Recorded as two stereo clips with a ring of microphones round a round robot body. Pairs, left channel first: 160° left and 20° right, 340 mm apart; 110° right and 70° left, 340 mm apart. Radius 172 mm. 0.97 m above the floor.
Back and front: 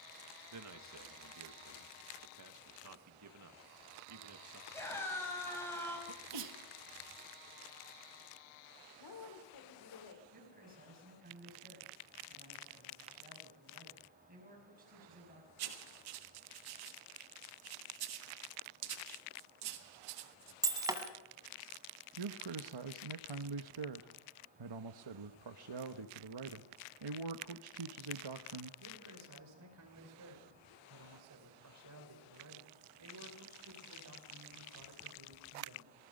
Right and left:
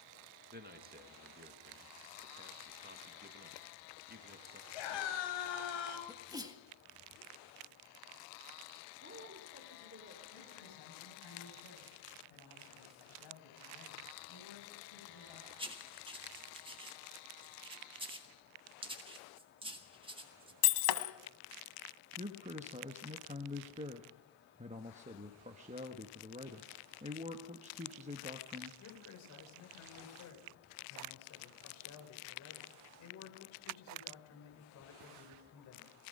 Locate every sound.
0.5 s a man speaking: 10° left, 1.5 m
4.7 s a scream: 120° right, 5 m
6.1 s a sneeze: 10° right, 1.8 m
9.0 s a man speaking: 125° left, 3.5 m
10.3 s a man speaking: 90° right, 6.5 m
15.6 s writing: 10° right, 1.6 m
20.6 s breaking glass: 100° right, 1.7 m
22.2 s a man speaking: 5° right, 1.0 m
28.8 s a man speaking: 65° right, 5 m